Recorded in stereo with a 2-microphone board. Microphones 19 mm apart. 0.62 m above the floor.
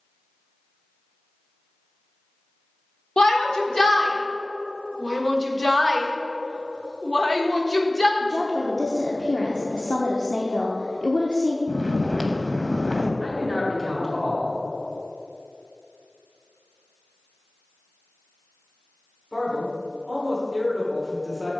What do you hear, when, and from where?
3.2 s a shout: 45° left (ahead or behind), 1.5 m
8.2 s a woman speaking: 55° left (ahead or behind), 1.0 m
11.7 s snoring: 40° left (ahead or behind), 1.0 m
13.2 s a man speaking: 15° left (ahead or behind), 3 m
19.3 s a man speaking: 40° left (ahead or behind), 2.5 m